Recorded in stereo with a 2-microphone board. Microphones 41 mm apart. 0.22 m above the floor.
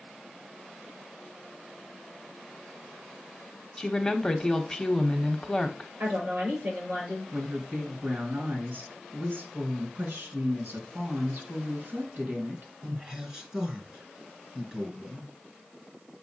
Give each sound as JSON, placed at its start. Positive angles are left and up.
{"t": 3.8, "sound": "a woman speaking", "side_deg": 15, "distance_m": 1.0}
{"t": 6.0, "sound": "a woman speaking", "side_deg": -45, "distance_m": 4.5}
{"t": 7.3, "sound": "a woman speaking", "side_deg": -50, "distance_m": 3.0}
{"t": 12.8, "sound": "a man speaking", "side_deg": -15, "distance_m": 2.5}